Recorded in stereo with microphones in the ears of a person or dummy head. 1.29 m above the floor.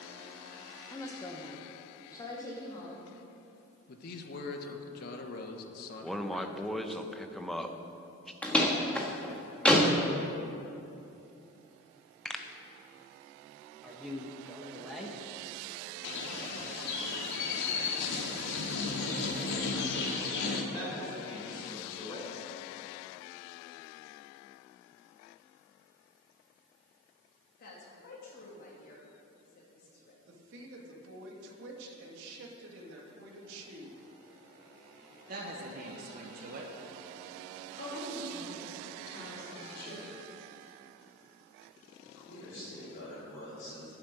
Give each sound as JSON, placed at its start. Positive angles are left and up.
{"t": 0.9, "sound": "a woman speaking", "side_deg": 15, "distance_m": 1.0}
{"t": 3.9, "sound": "a man speaking", "side_deg": 60, "distance_m": 1.4}
{"t": 6.0, "sound": "a man speaking", "side_deg": 0, "distance_m": 0.7}
{"t": 8.4, "sound": "a door slam", "side_deg": 5, "distance_m": 1.3}
{"t": 12.2, "sound": "a pop", "side_deg": 5, "distance_m": 0.5}
{"t": 13.8, "sound": "a man speaking", "side_deg": 0, "distance_m": 1.3}
{"t": 16.0, "sound": "a bird", "side_deg": 70, "distance_m": 1.6}
{"t": 20.7, "sound": "a woman speaking", "side_deg": 20, "distance_m": 4.5}
{"t": 27.6, "sound": "a woman speaking", "side_deg": 55, "distance_m": 2.5}
{"t": 30.3, "sound": "a woman speaking", "side_deg": -70, "distance_m": 2.0}
{"t": 35.3, "sound": "a woman speaking", "side_deg": -50, "distance_m": 1.3}
{"t": 37.8, "sound": "a woman speaking", "side_deg": 65, "distance_m": 3.5}
{"t": 42.0, "sound": "a man speaking", "side_deg": 70, "distance_m": 5.0}